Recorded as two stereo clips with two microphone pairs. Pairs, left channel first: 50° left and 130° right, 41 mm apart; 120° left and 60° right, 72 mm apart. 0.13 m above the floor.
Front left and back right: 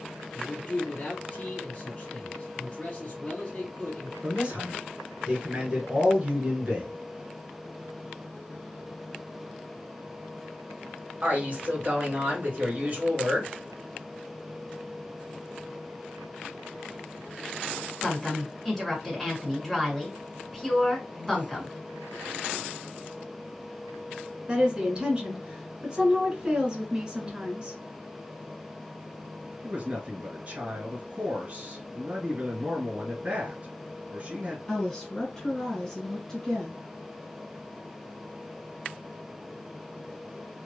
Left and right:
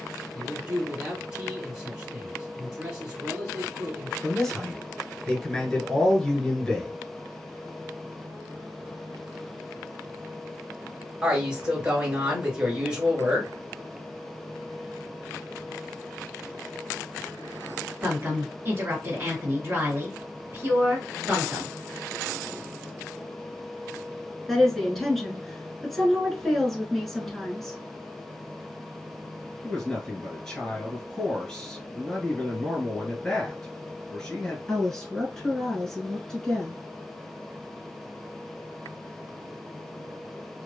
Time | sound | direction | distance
0.3 | a man speaking | 15° left | 1.9 m
4.2 | a man speaking | 160° right | 1.4 m
11.2 | a woman speaking | 130° right | 1.6 m
18.0 | a woman speaking | 35° right | 1.7 m
24.5 | a woman speaking | 160° right | 1.1 m
29.6 | a man speaking | 160° right | 1.6 m
34.7 | a woman speaking | 60° left | 1.3 m